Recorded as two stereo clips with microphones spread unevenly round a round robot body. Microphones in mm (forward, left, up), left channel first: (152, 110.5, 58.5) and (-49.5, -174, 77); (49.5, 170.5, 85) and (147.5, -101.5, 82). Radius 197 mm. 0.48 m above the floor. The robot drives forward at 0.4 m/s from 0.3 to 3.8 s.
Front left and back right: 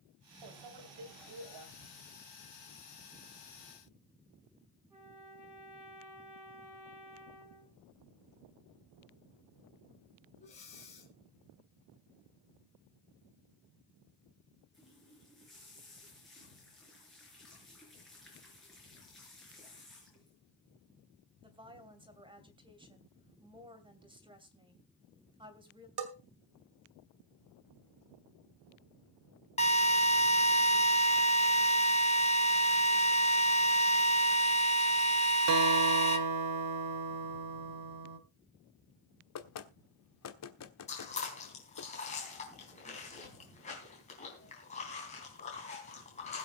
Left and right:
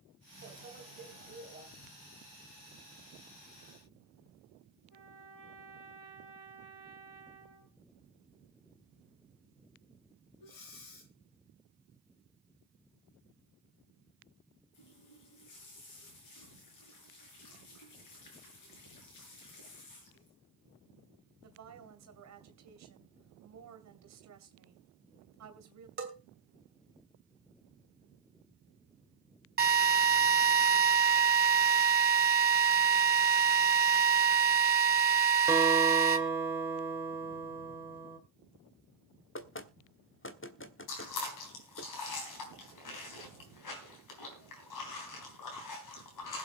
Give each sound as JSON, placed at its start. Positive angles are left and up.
{"t": 0.4, "sound": "a microwave", "azimuth_deg": -130, "distance_m": 3.0}
{"t": 4.9, "sound": "a trumpet", "azimuth_deg": 150, "distance_m": 6.0}
{"t": 10.4, "sound": "breathing", "azimuth_deg": 130, "distance_m": 4.0}
{"t": 14.7, "sound": "a running tap", "azimuth_deg": 145, "distance_m": 4.5}
{"t": 21.4, "sound": "a woman speaking", "azimuth_deg": -50, "distance_m": 2.5}
{"t": 26.0, "sound": "a bell", "azimuth_deg": -130, "distance_m": 2.0}
{"t": 29.6, "sound": "a drill", "azimuth_deg": -15, "distance_m": 2.0}
{"t": 35.5, "sound": "a guitar", "azimuth_deg": -150, "distance_m": 1.4}
{"t": 39.4, "sound": "knocking", "azimuth_deg": 75, "distance_m": 1.4}
{"t": 40.9, "sound": "chewing", "azimuth_deg": 125, "distance_m": 4.0}